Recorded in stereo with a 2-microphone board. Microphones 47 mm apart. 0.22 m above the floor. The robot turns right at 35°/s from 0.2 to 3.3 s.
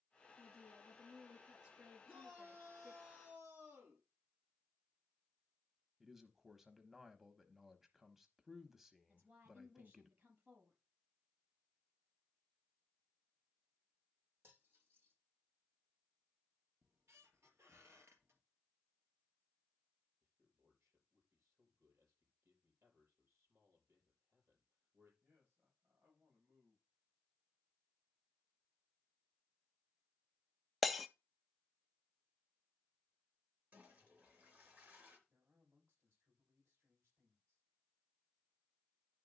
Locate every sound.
0.4 s a woman speaking: 150° left, 4 m; by 3.1 s 115° right, 4 m
2.1 s a shout: 170° right, 3.5 m; by 4.0 s 125° right, 3.5 m
6.0 s a man speaking: 10° right (ahead or behind), 1.0 m
9.1 s a woman speaking: 40° right (ahead or behind), 5 m
14.4 s cutlery clinking: 60° right (ahead or behind), 6 m
16.8 s a squeak: 75° right (ahead or behind), 2.5 m
20.2 s a man speaking: 70° right (ahead or behind), 5 m
25.2 s a man speaking: 50° right (ahead or behind), 7 m
30.8 s breaking glass: centre (ahead or behind), 0.6 m
33.7 s a toilet flushing: 40° right (ahead or behind), 3.5 m
35.3 s a man speaking: 65° right (ahead or behind), 8 m